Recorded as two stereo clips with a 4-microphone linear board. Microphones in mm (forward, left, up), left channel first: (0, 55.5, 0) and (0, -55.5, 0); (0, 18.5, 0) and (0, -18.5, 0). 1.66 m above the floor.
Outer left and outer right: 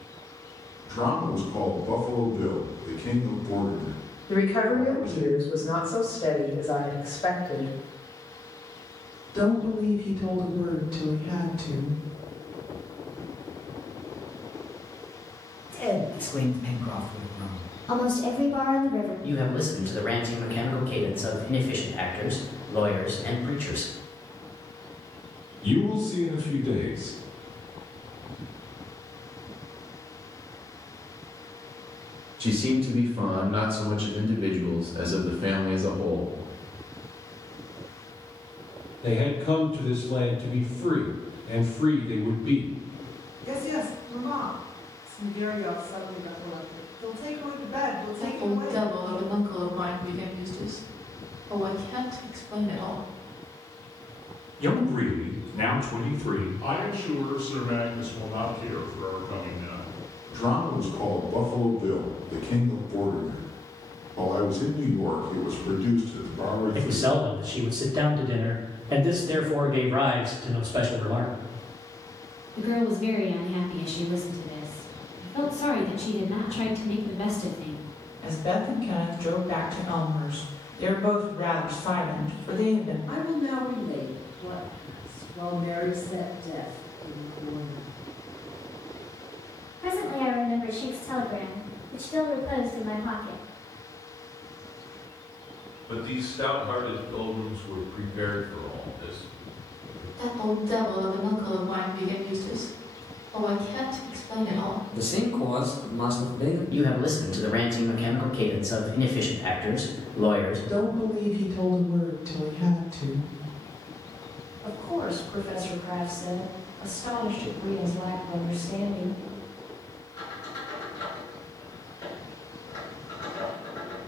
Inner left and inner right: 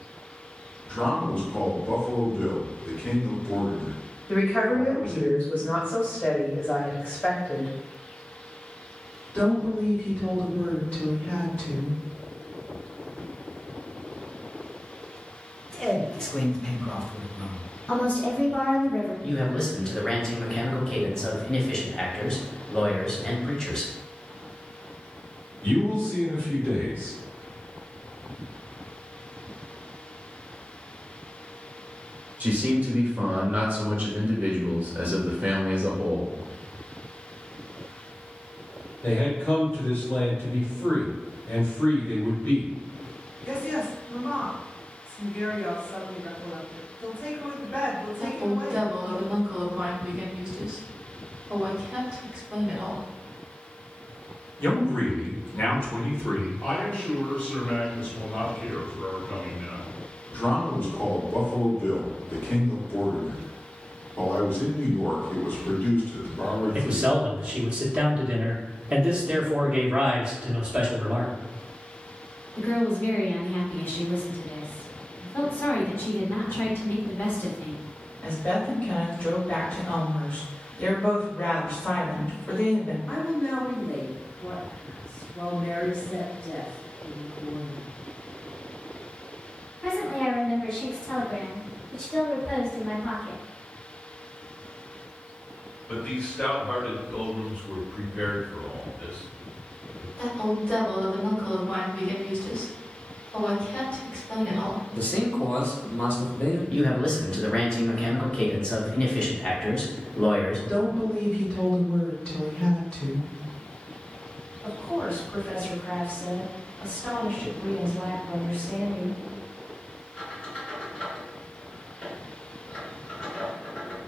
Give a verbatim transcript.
Drama was called Buffalo Bill, the King of Boarding. The recovery of Peters was not so steady as I had expected. Don't believe he told a word till he had to. Ted, exclaimed Pencroft with a groan. Almost every bar on the river. You have listened to the ranting mechanical cadence of inefficient actors, lawyers, and preachers. You will see in a few days. She seemed to be fond not so much of individuals as of the family as a whole. They had come to this land to be free, and free they would be. Yes, yes, Mamma. Singaria suddenly recollected. They'll take her to bed. They'll take her away. Old devil of an uncle of mine, began Eustace. Oh, I can't explain it all. Young Greeley, now twenty-three. I am sure Sir Magnus will not care for our coming now. Drama was called Buffalo Bill, the King of Boarding. While I was in New York, it was produced at the Bowery. It was seldom that she would sit down to dinner, and this therefore gave rise to no special remark. The girl was very unhappy as she listened to this. I felt sorry that she had not tried to make the best of things. As Beth and Kenneth drove back to Elmhurst, they were both rather silent, for they had been. I will now relate what happened while Mary sat deaf in the morning. Presently I remember Sheik's telegram, which still reposed in my pocket. But these stout-hearted pilgrims were prepared for all this. That old devil of an uncle of mine, began Eustace. Oh, I can't explain it all. The same cause must have been. You have listened to the ranting mechanical cadence of inefficient actors, lawyers. Don't believe he told a word till he had to. Of course, Professor Kraft said, astonished at Brian's lack of understanding.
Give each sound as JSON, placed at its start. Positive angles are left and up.
{"t": 0.8, "sound": "a man speaking", "side_deg": 35, "distance_m": 1.2}
{"t": 4.3, "sound": "a woman speaking", "side_deg": 55, "distance_m": 1.6}
{"t": 9.3, "sound": "a woman speaking", "side_deg": 45, "distance_m": 1.3}
{"t": 15.7, "sound": "a man speaking", "side_deg": 15, "distance_m": 0.6}
{"t": 17.9, "sound": "a woman speaking", "side_deg": 40, "distance_m": 0.7}
{"t": 19.2, "sound": "a man speaking", "side_deg": 20, "distance_m": 0.7}
{"t": 25.6, "sound": "a man speaking", "side_deg": 60, "distance_m": 1.6}
{"t": 32.4, "sound": "a man speaking", "side_deg": -55, "distance_m": 0.8}
{"t": 39.0, "sound": "a man speaking", "side_deg": 80, "distance_m": 1.4}
{"t": 43.4, "sound": "a woman speaking", "side_deg": 65, "distance_m": 1.6}
{"t": 48.2, "sound": "a woman speaking", "side_deg": -30, "distance_m": 1.0}
{"t": 54.6, "sound": "a man speaking", "side_deg": 90, "distance_m": 1.0}
{"t": 56.6, "sound": "a man speaking", "side_deg": 50, "distance_m": 1.5}
{"t": 60.3, "sound": "a man speaking", "side_deg": 75, "distance_m": 1.1}
{"t": 66.7, "sound": "a man speaking", "side_deg": -35, "distance_m": 0.8}
{"t": 72.6, "sound": "a woman speaking", "side_deg": 75, "distance_m": 0.8}
{"t": 78.2, "sound": "a woman speaking", "side_deg": 55, "distance_m": 1.5}
{"t": 83.1, "sound": "a woman speaking", "side_deg": 50, "distance_m": 1.0}
{"t": 89.8, "sound": "a woman speaking", "side_deg": 20, "distance_m": 1.1}
{"t": 95.9, "sound": "a man speaking", "side_deg": 50, "distance_m": 1.4}
{"t": 100.2, "sound": "a woman speaking", "side_deg": 55, "distance_m": 1.7}
{"t": 104.9, "sound": "a man speaking", "side_deg": 60, "distance_m": 0.7}
{"t": 106.7, "sound": "a man speaking", "side_deg": 30, "distance_m": 0.8}
{"t": 110.7, "sound": "a woman speaking", "side_deg": 30, "distance_m": 1.0}
{"t": 114.6, "sound": "a woman speaking", "side_deg": 55, "distance_m": 1.7}
{"t": 120.2, "sound": "a squeak", "side_deg": 35, "distance_m": 1.9}